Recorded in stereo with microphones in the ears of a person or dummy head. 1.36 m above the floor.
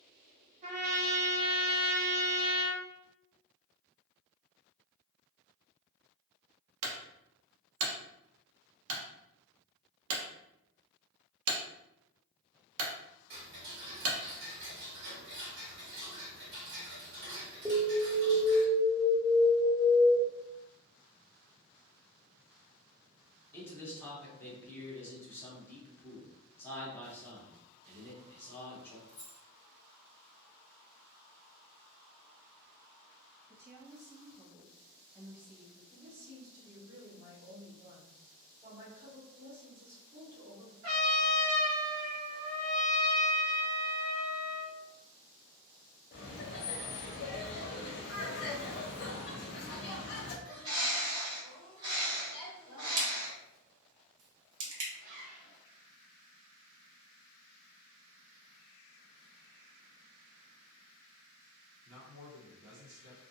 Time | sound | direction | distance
0.6 | a trumpet | 40° right (ahead or behind) | 0.7 m
6.8 | a clunk | 70° right (ahead or behind) | 0.7 m
13.3 | ticking | 55° right (ahead or behind) | 1.3 m
17.6 | an alarm | 10° right (ahead or behind) | 1.0 m
23.5 | a man speaking | 10° left (ahead or behind) | 1.1 m
29.1 | keys jangling | 5° left (ahead or behind) | 0.6 m
33.5 | a woman speaking | 5° left (ahead or behind) | 1.2 m
35.9 | a woman speaking | 15° right (ahead or behind) | 0.9 m
40.8 | a trumpet | 40° right (ahead or behind) | 0.9 m
46.1 | laughter | 55° left (ahead or behind) | 0.8 m
50.5 | a bird | 20° right (ahead or behind) | 1.0 m
53.0 | a crack | 70° right (ahead or behind) | 1.1 m
54.9 | a zipper | 45° right (ahead or behind) | 0.6 m
61.9 | a man speaking | 75° right (ahead or behind) | 1.3 m